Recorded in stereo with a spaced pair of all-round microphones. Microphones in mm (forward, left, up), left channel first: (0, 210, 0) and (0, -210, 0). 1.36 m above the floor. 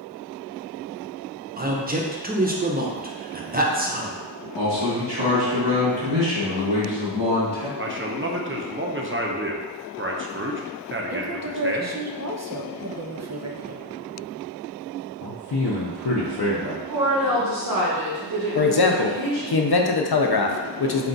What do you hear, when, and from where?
1.6 s a man speaking: 20° right (ahead or behind), 0.6 m
4.5 s a man speaking: 75° right (ahead or behind), 1.4 m
7.8 s a man speaking: 30° right (ahead or behind), 0.5 m
11.1 s a woman speaking: 40° right (ahead or behind), 0.5 m
15.2 s a man speaking: 65° left (ahead or behind), 0.6 m
16.9 s a woman speaking: 50° right (ahead or behind), 1.6 m
18.6 s a man speaking: 65° left (ahead or behind), 0.5 m